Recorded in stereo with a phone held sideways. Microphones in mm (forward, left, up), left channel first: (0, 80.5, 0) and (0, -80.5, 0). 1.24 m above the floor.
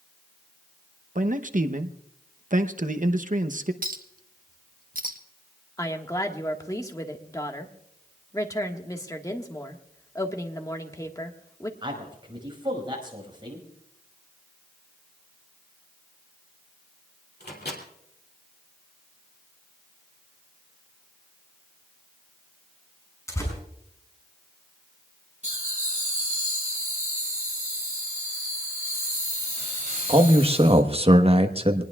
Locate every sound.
1.1 s a man speaking: 55° right (ahead or behind), 0.8 m
3.8 s a clink: 60° right (ahead or behind), 1.1 m
5.8 s a woman speaking: 20° left (ahead or behind), 1.6 m
11.8 s a man speaking: 30° right (ahead or behind), 5.5 m
17.4 s a microwave: 85° left, 2.5 m
23.3 s tearing paper: 20° left (ahead or behind), 7 m
25.4 s laughter: 50° right (ahead or behind), 5.5 m
30.1 s a man speaking: 40° right (ahead or behind), 1.2 m